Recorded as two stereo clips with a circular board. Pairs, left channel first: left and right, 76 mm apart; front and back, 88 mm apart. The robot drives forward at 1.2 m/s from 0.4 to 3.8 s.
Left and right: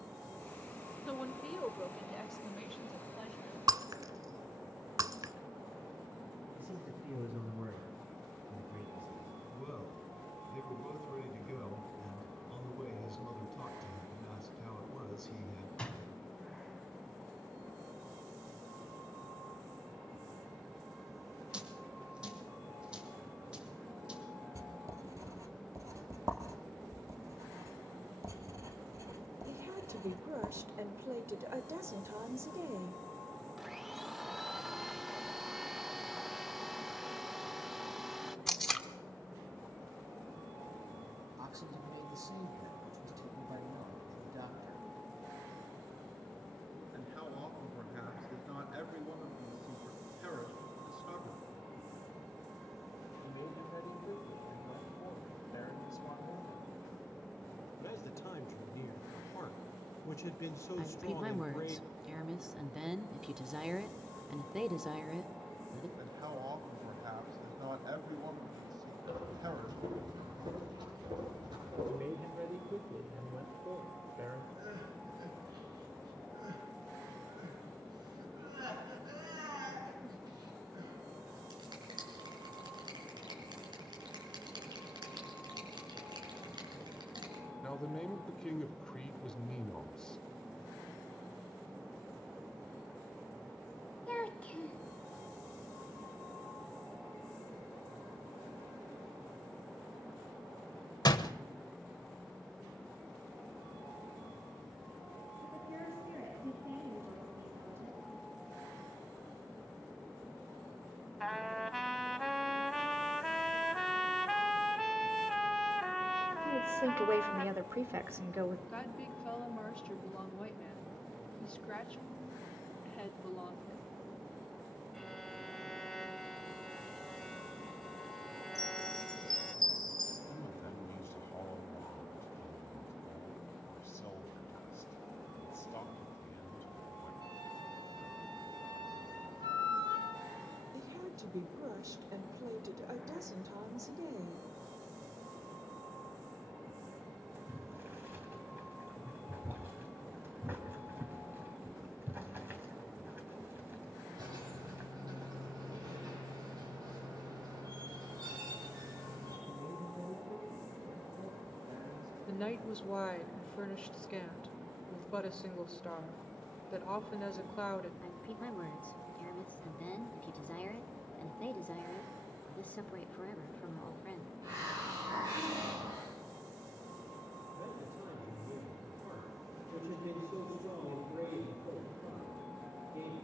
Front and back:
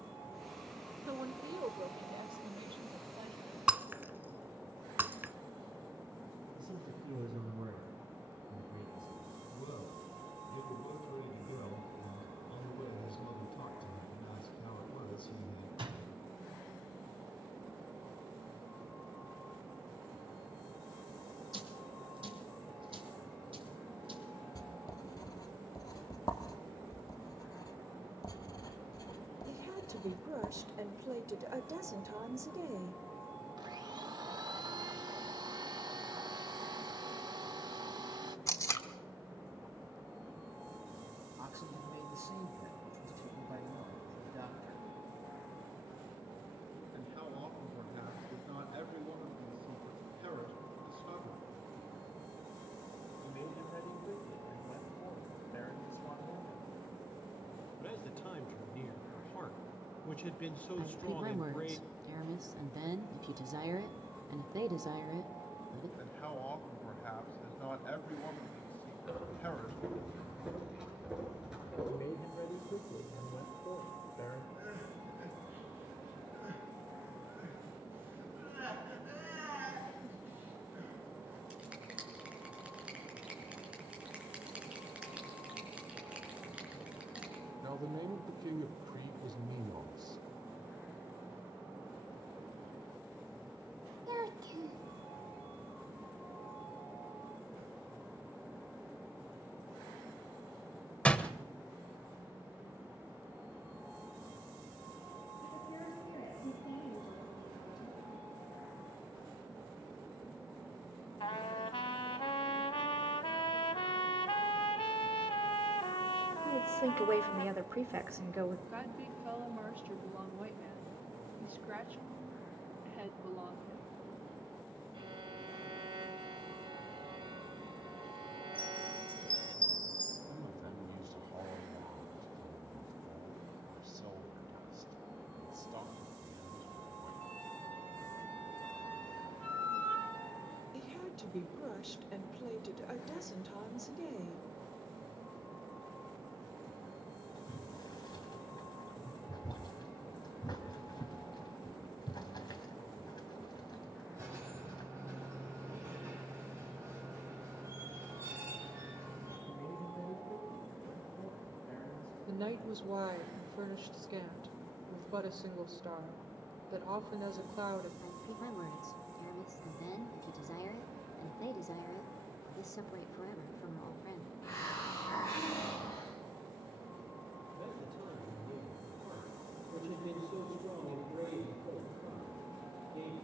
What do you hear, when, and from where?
1.1 s a woman speaking: 160° left, 0.8 m; by 3.6 s 175° left, 3.5 m
3.7 s breaking glass: 100° right, 0.6 m; by 5.3 s 115° right, 0.7 m
6.5 s a man speaking: 150° right, 4.5 m
9.5 s a man speaking: 5° left, 4 m
15.8 s a door slam: 165° left, 2.5 m
21.5 s a dropped coin: 165° right, 2.5 m
24.6 s writing: 45° right, 2 m
29.5 s a woman speaking: 135° right, 1.2 m
33.6 s a blender: 175° right, 0.7 m
38.5 s tape being pulled: 10° left, 1.6 m
41.4 s a man speaking: 125° right, 2.5 m
46.9 s a man speaking: 165° right, 5.5 m
53.2 s a man speaking: 60° left, 1.8 m
57.8 s a man speaking: 65° left, 1.2 m
60.8 s a woman speaking: 170° right, 0.9 m
66.0 s a man speaking: 70° right, 2 m
69.1 s breathing: 95° right, 9.5 m
71.9 s a man speaking: 35° right, 1.6 m
74.5 s crying: 110° right, 7 m
81.5 s a finger snap: 100° right, 5 m
87.6 s a man speaking: 170° left, 1.2 m
94.1 s a child speaking: 160° left, 1.2 m
101.0 s a door slam: 75° left, 1.2 m
105.4 s a woman speaking: 35° right, 4 m
111.2 s a trumpet: straight ahead, 1.0 m
116.5 s a woman speaking: 130° right, 1.1 m
118.7 s a woman speaking: 145° left, 1.1 m
124.9 s a violin: 175° left, 1.3 m
128.6 s a chime: straight ahead, 5 m
130.3 s a man speaking: 145° left, 3.5 m
137.2 s a flute: 70° right, 4.5 m
140.7 s a woman speaking: 85° right, 1.8 m
147.3 s boiling: 30° right, 3 m
154.1 s a squeak: 120° right, 8.5 m
159.5 s a man speaking: 75° right, 3.5 m
162.3 s a woman speaking: 165° left, 1.2 m
168.0 s a woman speaking: 30° left, 1.0 m
174.4 s a hiss: 60° right, 8.5 m
177.6 s a man speaking: 140° right, 8.5 m